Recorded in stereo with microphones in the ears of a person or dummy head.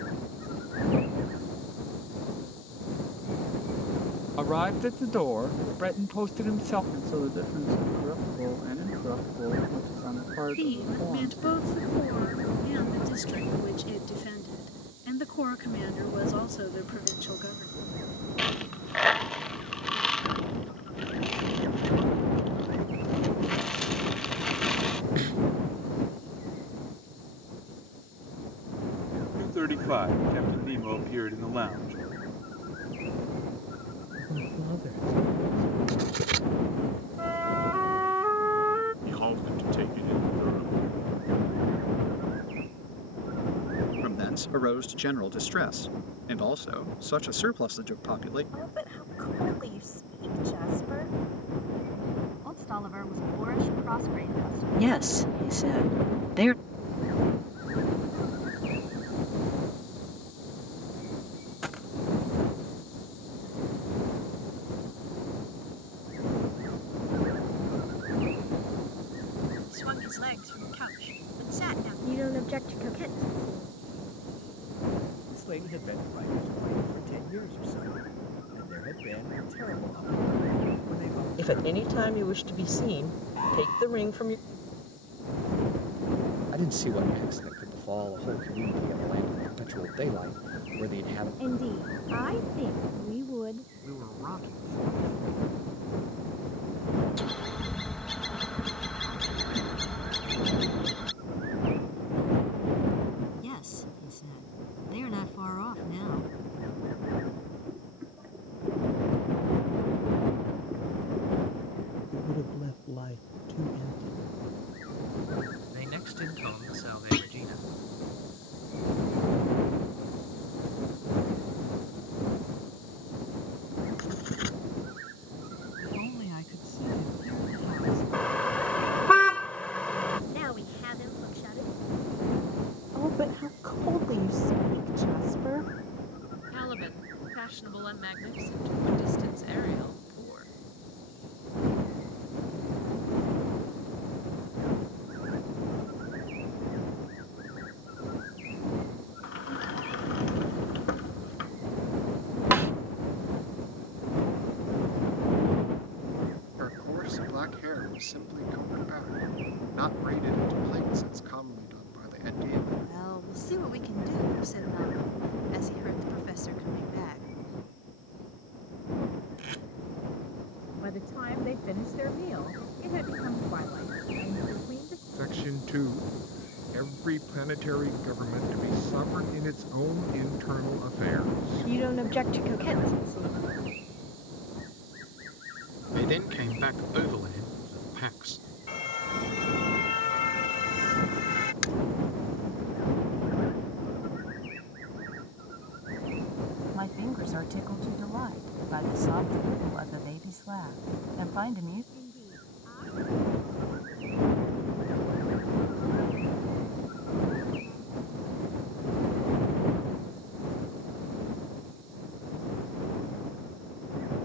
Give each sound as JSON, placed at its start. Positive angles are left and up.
{"t": 4.4, "sound": "a man speaking", "side_deg": 0}
{"t": 6.9, "sound": "a man speaking", "side_deg": -15}
{"t": 10.6, "sound": "a woman speaking", "side_deg": 60}
{"t": 16.7, "sound": "a chime", "side_deg": 70}
{"t": 18.4, "sound": "a dropped coin", "side_deg": 0}
{"t": 25.2, "sound": "a snare drum", "side_deg": -45}
{"t": 29.4, "sound": "a man speaking", "side_deg": -15}
{"t": 34.2, "sound": "a man speaking", "side_deg": -40}
{"t": 35.9, "sound": "writing", "side_deg": -60}
{"t": 37.2, "sound": "a flute", "side_deg": -10}
{"t": 39.0, "sound": "a man speaking", "side_deg": -75}
{"t": 44.0, "sound": "a man speaking", "side_deg": 60}
{"t": 48.5, "sound": "a woman speaking", "side_deg": 10}
{"t": 52.4, "sound": "a woman speaking", "side_deg": -10}
{"t": 54.8, "sound": "a woman speaking", "side_deg": 0}
{"t": 61.6, "sound": "a gunshot", "side_deg": 0}
{"t": 69.7, "sound": "a woman speaking", "side_deg": -70}
{"t": 72.0, "sound": "a woman speaking", "side_deg": -5}
{"t": 75.3, "sound": "a man speaking", "side_deg": 30}
{"t": 81.4, "sound": "a woman speaking", "side_deg": 20}
{"t": 83.4, "sound": "an alarm", "side_deg": 30}
{"t": 86.5, "sound": "a man speaking", "side_deg": -25}
{"t": 91.4, "sound": "a woman speaking", "side_deg": -5}
{"t": 93.8, "sound": "a man speaking", "side_deg": -15}
{"t": 97.2, "sound": "a bird", "side_deg": 5}
{"t": 103.4, "sound": "a woman speaking", "side_deg": 30}
{"t": 107.7, "sound": "boiling", "side_deg": -10}
{"t": 112.1, "sound": "a man speaking", "side_deg": 30}
{"t": 115.7, "sound": "a man speaking", "side_deg": -65}
{"t": 117.1, "sound": "a clunk", "side_deg": 20}
{"t": 124.0, "sound": "writing", "side_deg": 50}
{"t": 125.8, "sound": "a woman speaking", "side_deg": 60}
{"t": 128.1, "sound": "a car horn", "side_deg": 5}
{"t": 130.3, "sound": "a woman speaking", "side_deg": 45}
{"t": 132.9, "sound": "a woman speaking", "side_deg": -20}
{"t": 136.5, "sound": "a woman speaking", "side_deg": 80}
{"t": 149.2, "sound": "a sliding door", "side_deg": 65}
{"t": 152.5, "sound": "a snare drum", "side_deg": -15}
{"t": 156.6, "sound": "a man speaking", "side_deg": -80}
{"t": 162.8, "sound": "a woman speaking", "side_deg": 75}
{"t": 169.4, "sound": "tape being pulled", "side_deg": -55}
{"t": 170.8, "sound": "a woman speaking", "side_deg": 35}
{"t": 175.2, "sound": "a man speaking", "side_deg": -55}
{"t": 181.7, "sound": "a woman speaking", "side_deg": 10}
{"t": 185.9, "sound": "a man speaking", "side_deg": -70}
{"t": 188.7, "sound": "a car horn", "side_deg": 35}
{"t": 191.6, "sound": "breaking glass", "side_deg": 70}
{"t": 196.7, "sound": "a woman speaking", "side_deg": -20}
{"t": 201.9, "sound": "a woman speaking", "side_deg": 10}